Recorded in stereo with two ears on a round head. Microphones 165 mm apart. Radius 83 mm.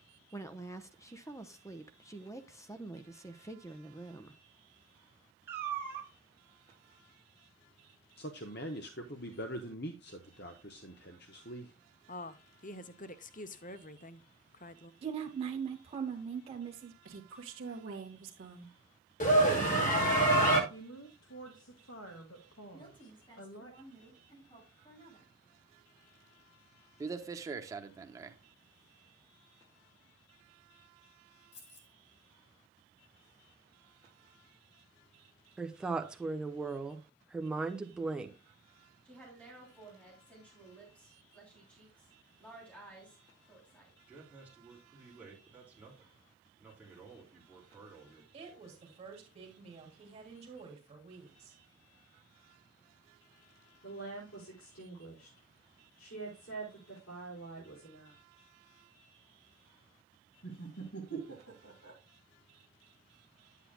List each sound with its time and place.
0.3 s a woman speaking: 15° left (ahead or behind), 0.6 m
5.5 s a cat meowing: 15° right (ahead or behind), 2.5 m
8.2 s a man speaking: 55° left (ahead or behind), 0.7 m
12.1 s a woman speaking: 45° left (ahead or behind), 0.6 m
15.0 s a woman speaking: 35° right (ahead or behind), 0.9 m
17.1 s a woman speaking: 70° right (ahead or behind), 1.4 m
19.2 s a scream: 40° left (ahead or behind), 2.5 m
20.7 s a woman speaking: 85° left, 1.2 m
22.7 s a woman speaking: 25° left (ahead or behind), 7.5 m
27.0 s a man speaking: 20° right (ahead or behind), 0.9 m
31.5 s keys jangling: 65° left (ahead or behind), 1.9 m
35.6 s a woman speaking: 5° right (ahead or behind), 0.9 m
39.0 s a woman speaking: 5° left (ahead or behind), 3 m
44.1 s a man speaking: 10° right (ahead or behind), 4 m
48.3 s a woman speaking: 35° right (ahead or behind), 3 m
53.8 s a woman speaking: 85° left, 4 m
60.4 s laughter: 65° left (ahead or behind), 3 m